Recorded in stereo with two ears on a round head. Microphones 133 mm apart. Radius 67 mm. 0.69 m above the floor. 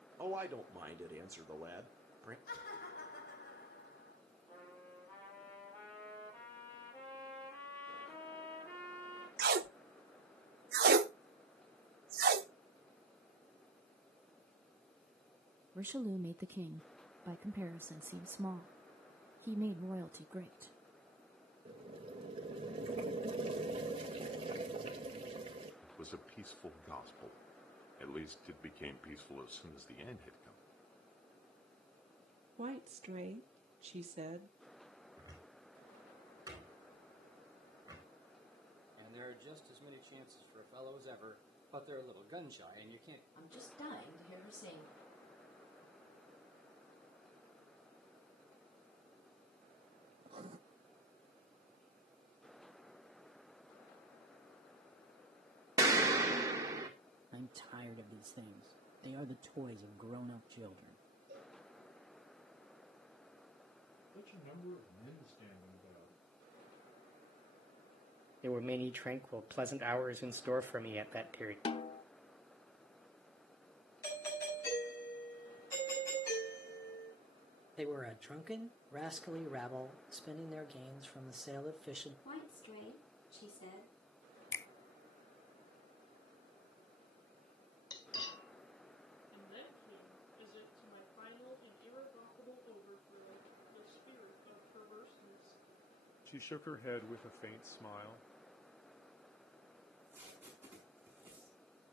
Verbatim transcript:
"Oh, I don't mind it," answered the lad. Prince. Richelieu made the king, by comparison, seem small. He made royalty great. It was a peaceful gospel. At least it became peaceful as soon as the end had come. "Quite straight," she said. And there are just as many chances for a fellow as ever, but they're a little gun-shy, and you can't... I'm just dying to hear her sing. I'm tired of these things. They are the toys of grown-up children. Such a number of men standing about. There were many tranquil, pleasant hours in store for me at that period. They were a drunken, rascally rabble, spending their gains from the sale of fish and... "Quite straight," she said. She shook her head with a faint smile.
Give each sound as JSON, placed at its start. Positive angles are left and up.
{"t": 0.2, "sound": "a man speaking", "side_deg": -15, "distance_m": 1.6}
{"t": 2.5, "sound": "laughter", "side_deg": 65, "distance_m": 4.0}
{"t": 4.5, "sound": "a trumpet", "side_deg": 15, "distance_m": 5.5}
{"t": 9.4, "sound": "tape being pulled", "side_deg": -65, "distance_m": 0.8}
{"t": 15.8, "sound": "a woman speaking", "side_deg": -15, "distance_m": 0.6}
{"t": 21.6, "sound": "boiling", "side_deg": -40, "distance_m": 1.7}
{"t": 25.8, "sound": "a man speaking", "side_deg": 10, "distance_m": 1.1}
{"t": 32.6, "sound": "a woman speaking", "side_deg": -45, "distance_m": 1.3}
{"t": 35.2, "sound": "a cupboard door", "side_deg": -25, "distance_m": 4.5}
{"t": 39.0, "sound": "a man speaking", "side_deg": -30, "distance_m": 1.8}
{"t": 43.4, "sound": "a woman speaking", "side_deg": 25, "distance_m": 7.5}
{"t": 50.2, "sound": "writing", "side_deg": -35, "distance_m": 0.9}
{"t": 55.8, "sound": "an explosion", "side_deg": -25, "distance_m": 2.0}
{"t": 57.3, "sound": "a man speaking", "side_deg": -30, "distance_m": 0.6}
{"t": 61.3, "sound": "a cowbell", "side_deg": -60, "distance_m": 2.0}
{"t": 64.1, "sound": "a man speaking", "side_deg": 30, "distance_m": 6.5}
{"t": 68.4, "sound": "a man speaking", "side_deg": -15, "distance_m": 0.8}
{"t": 71.7, "sound": "a snare drum", "side_deg": 35, "distance_m": 0.8}
{"t": 74.0, "sound": "a doorbell", "side_deg": 20, "distance_m": 7.5}
{"t": 77.8, "sound": "a man speaking", "side_deg": -5, "distance_m": 1.3}
{"t": 82.2, "sound": "a woman speaking", "side_deg": 35, "distance_m": 7.5}
{"t": 84.5, "sound": "a finger snap", "side_deg": 15, "distance_m": 0.5}
{"t": 87.9, "sound": "cutlery clinking", "side_deg": 30, "distance_m": 1.6}
{"t": 89.3, "sound": "a woman speaking", "side_deg": 35, "distance_m": 7.5}
{"t": 96.3, "sound": "a man speaking", "side_deg": 15, "distance_m": 0.7}
{"t": 99.8, "sound": "tape being pulled", "side_deg": -15, "distance_m": 5.0}